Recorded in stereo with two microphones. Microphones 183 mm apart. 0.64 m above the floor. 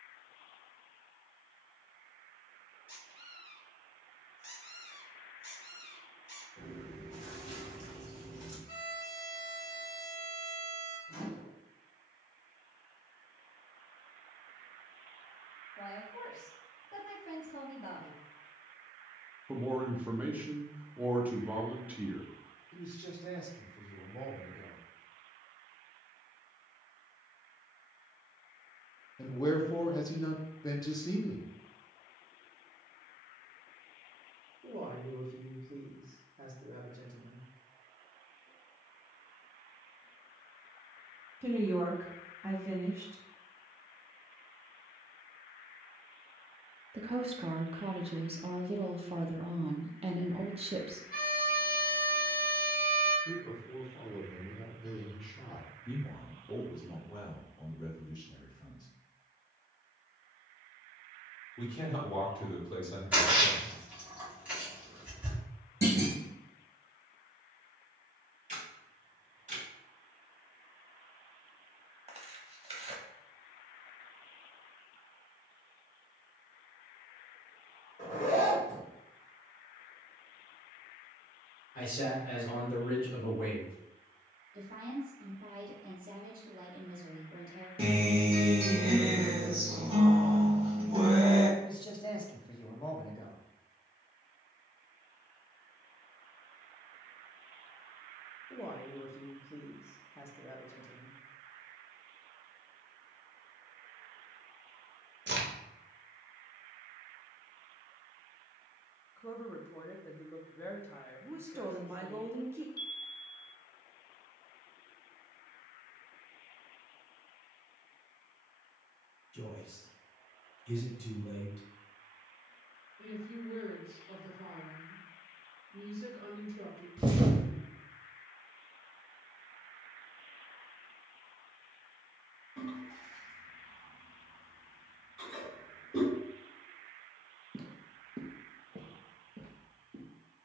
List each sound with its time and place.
2.9 s a squeak: 80° left, 1.9 m
6.6 s chewing: 40° left (ahead or behind), 1.6 m
8.7 s a violin: 50° right (ahead or behind), 1.7 m
11.1 s a microwave: 55° left (ahead or behind), 1.8 m
15.8 s a woman speaking: 40° left (ahead or behind), 1.4 m
19.5 s a man speaking: 10° right (ahead or behind), 0.6 m
22.7 s a man speaking: 45° left (ahead or behind), 1.7 m
29.2 s a man speaking: 20° left (ahead or behind), 0.6 m
34.6 s a man speaking: 50° right (ahead or behind), 1.0 m
41.4 s a woman speaking: 15° right (ahead or behind), 0.8 m
46.9 s a woman speaking: 35° right (ahead or behind), 0.6 m
51.1 s a violin: 50° left (ahead or behind), 1.1 m
53.2 s a man speaking: 5° left (ahead or behind), 1.0 m
55.9 s a man speaking: 20° left (ahead or behind), 1.1 m
61.6 s a man speaking: 25° left (ahead or behind), 1.4 m
63.1 s a splash: 10° right (ahead or behind), 1.6 m
65.8 s a clunk: 15° right (ahead or behind), 1.7 m
68.5 s a camera shutter: 40° right (ahead or behind), 1.6 m
72.1 s tearing paper: 35° right (ahead or behind), 0.7 m
78.0 s a zipper: 40° left (ahead or behind), 1.2 m
81.8 s a man speaking: 50° left (ahead or behind), 1.6 m
84.5 s a woman speaking: 50° right (ahead or behind), 1.5 m
87.8 s a guitar: 30° right (ahead or behind), 1.0 m
91.6 s a man speaking: 25° left (ahead or behind), 0.7 m
98.5 s a man speaking: 15° left (ahead or behind), 0.7 m
105.3 s a crack: 80° right, 0.7 m
109.2 s a woman speaking: 10° left (ahead or behind), 0.6 m
111.2 s a woman speaking: 15° right (ahead or behind), 0.5 m
112.8 s a chime: 65° left (ahead or behind), 0.6 m
119.3 s a man speaking: 35° left (ahead or behind), 1.7 m
123.0 s a woman speaking: 60° right (ahead or behind), 1.6 m
127.0 s a thud: 25° right (ahead or behind), 0.6 m
132.6 s a toilet flushing: 5° left (ahead or behind), 1.6 m
137.5 s footsteps: centre (ahead or behind), 0.6 m; by 140.1 s 55° right (ahead or behind), 1.4 m